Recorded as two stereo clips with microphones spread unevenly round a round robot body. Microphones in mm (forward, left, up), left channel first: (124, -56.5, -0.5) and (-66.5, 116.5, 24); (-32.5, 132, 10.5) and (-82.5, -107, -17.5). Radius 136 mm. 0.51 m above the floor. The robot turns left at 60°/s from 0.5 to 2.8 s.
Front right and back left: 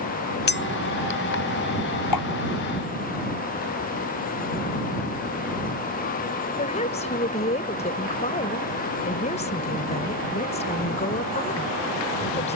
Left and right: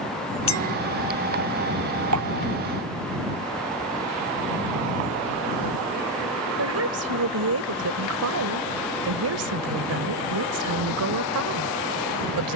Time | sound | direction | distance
0.5 | a clink | 5° left | ?
2.1 | dripping | 60° right | ?
6.6 | a woman speaking | 105° right | ?